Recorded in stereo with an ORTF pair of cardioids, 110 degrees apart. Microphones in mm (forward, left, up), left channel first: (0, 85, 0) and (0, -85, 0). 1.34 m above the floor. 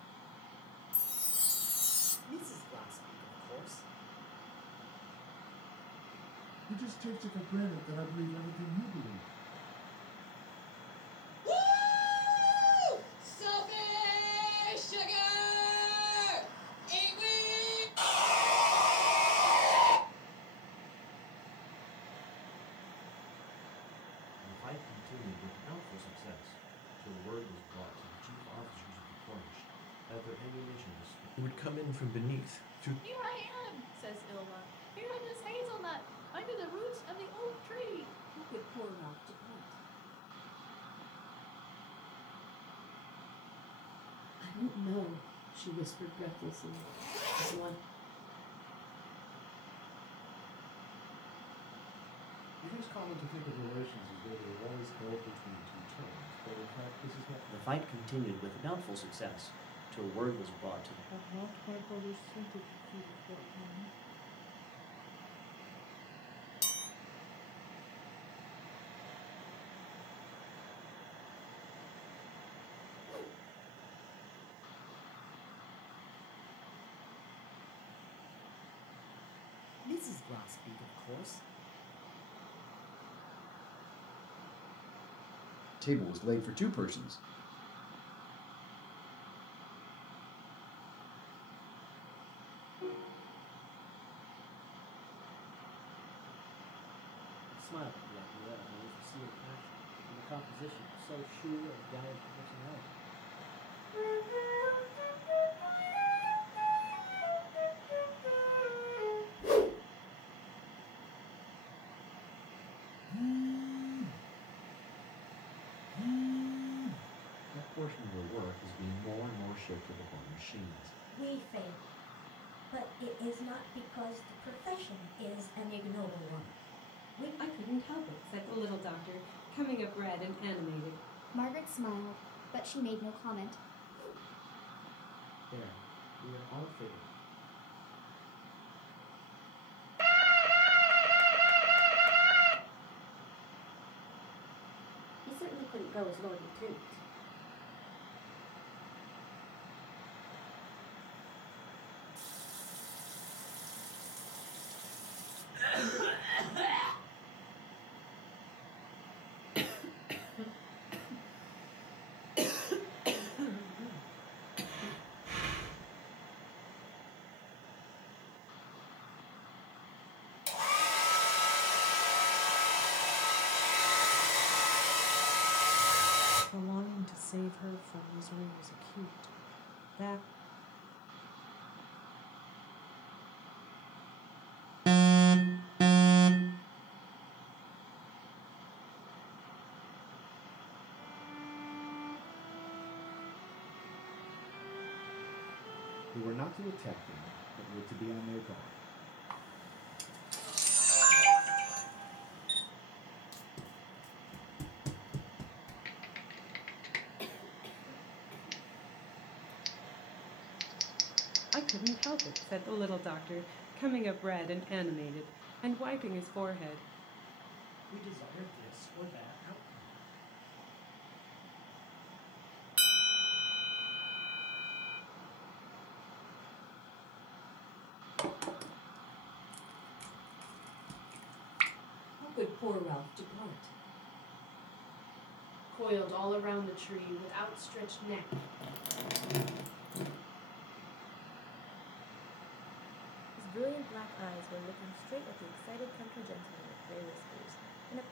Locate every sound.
0.9 s a chime: 30° left, 0.6 m
2.3 s a man speaking: 5° left, 1.1 m
6.7 s a man speaking: 15° right, 1.4 m
11.4 s a shout: 50° left, 1.3 m
18.0 s sawing: 65° left, 1.5 m
24.4 s a man speaking: 15° right, 1.3 m
31.4 s a man speaking: 65° left, 0.6 m
33.0 s a woman speaking: straight ahead, 0.8 m
38.4 s a woman speaking: 50° left, 1.5 m
44.4 s a woman speaking: 50° left, 1.4 m
46.7 s a zipper: 40° left, 0.7 m
52.6 s a man speaking: 50° left, 1.1 m
57.5 s a man speaking: straight ahead, 0.8 m
61.1 s a woman speaking: 55° left, 0.7 m
66.6 s a chime: 70° left, 1.3 m
73.0 s a whoosh: straight ahead, 0.6 m
79.8 s a man speaking: 60° left, 0.6 m
85.8 s a man speaking: 25° left, 0.7 m
92.8 s a piano: 45° left, 1.3 m
97.5 s a man speaking: 10° right, 0.5 m
103.9 s a flute: 60° left, 1.6 m
109.4 s a whoosh: 55° left, 1.5 m
113.1 s a phone buzzing: 35° left, 0.8 m
117.5 s a man speaking: 55° left, 1.6 m
121.1 s a woman speaking: 65° left, 2.0 m
127.4 s a woman speaking: 30° left, 1.0 m
131.3 s a woman speaking: 50° left, 0.7 m
133.9 s a whoosh: 65° left, 1.8 m
135.5 s a man speaking: 50° left, 1.2 m
140.0 s a scream: 20° right, 0.9 m
145.3 s a woman speaking: 10° left, 1.0 m
152.2 s a running tap: 25° right, 1.1 m
155.5 s a cough: 45° right, 0.8 m
159.6 s a cough: 5° right, 0.7 m
164.6 s breathing: 45° right, 0.7 m
170.5 s a hair dryer: 70° left, 2 m
176.5 s a woman speaking: 60° left, 0.6 m
184.9 s an alarm: 30° right, 0.5 m
191.0 s a violin: 15° right, 1.2 m
196.1 s a man speaking: 5° right, 0.5 m
199.3 s a camera shutter: 25° right, 1.1 m
203.3 s tape being pulled: 20° left, 1.0 m
205.8 s typing on a keyboard: 60° left, 0.6 m
207.2 s a cough: 10° left, 1.2 m
208.5 s scissors: straight ahead, 0.5 m
211.5 s a woman speaking: 5° right, 0.5 m
217.9 s a man speaking: 60° left, 1.7 m
222.8 s a bell: 10° right, 0.8 m
228.2 s a crack: 40° right, 0.5 m
232.2 s a woman speaking: 60° left, 1.4 m
235.7 s a woman speaking: 65° left, 1.7 m
238.3 s dripping: 35° left, 0.5 m
243.4 s a woman speaking: 15° left, 0.5 m